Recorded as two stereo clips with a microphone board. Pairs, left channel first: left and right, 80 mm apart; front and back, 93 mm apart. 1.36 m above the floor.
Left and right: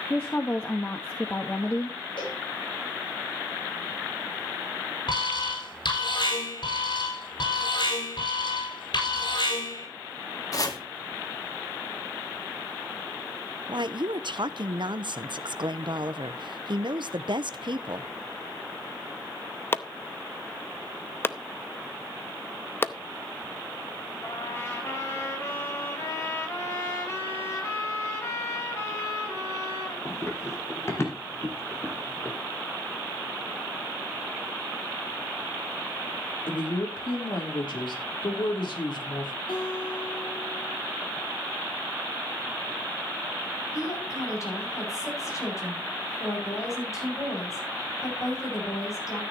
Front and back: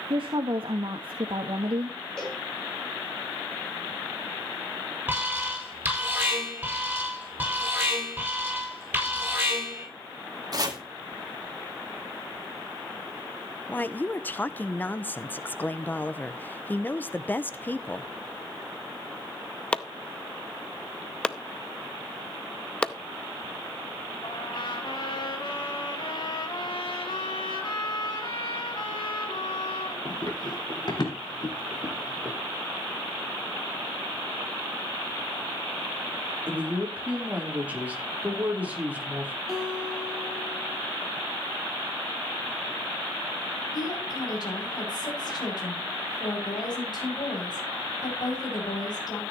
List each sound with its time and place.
0.1 s a woman speaking: 155° left, 1.4 m
2.2 s a cowbell: 80° left, 9 m
5.1 s an alarm: 110° left, 6.5 m
10.5 s chopping: 135° left, 2 m
13.7 s a woman speaking: 70° right, 0.9 m
19.7 s chopping: 70° left, 0.7 m
24.2 s a trumpet: 35° left, 4 m
30.1 s running footsteps: 35° left, 4.5 m
36.5 s a woman speaking: 105° left, 3.5 m
39.5 s a guitar: 90° left, 9 m
43.7 s a woman speaking: 40° left, 7 m